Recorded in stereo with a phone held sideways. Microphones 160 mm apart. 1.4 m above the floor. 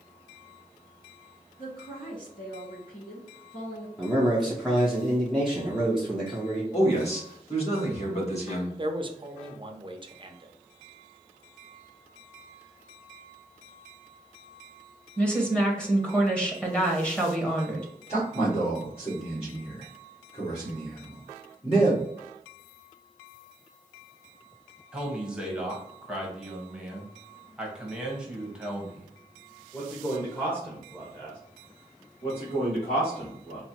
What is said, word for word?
The Christ, they all repeated, falling. A murmur of surprise and indignation arose from the congregation. Oh yes, there's nothing here but this young... There was only one way to end it. Missus Maxon Cornish and I shall be honored. "Tak, my dog," said the engineer, caressing the animal. "Nib." "Tell me, Zadok," cried the young man. "I command you to tell me." "What's it going to cost him?" Blunt asked. "What's it going to cost him?" Blunt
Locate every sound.
1.6 s a woman speaking: 60° left (ahead or behind), 2 m
4.0 s a man speaking: centre (ahead or behind), 0.8 m
6.7 s a man speaking: 45° left (ahead or behind), 1.9 m
8.8 s a man speaking: 35° right (ahead or behind), 0.7 m
15.2 s a woman speaking: 5° left (ahead or behind), 1.2 m
18.1 s a man speaking: 40° left (ahead or behind), 1.9 m
24.9 s a man speaking: 5° right (ahead or behind), 1.1 m
29.7 s a man speaking: 15° left (ahead or behind), 1.3 m
32.2 s a man speaking: 45° left (ahead or behind), 2.5 m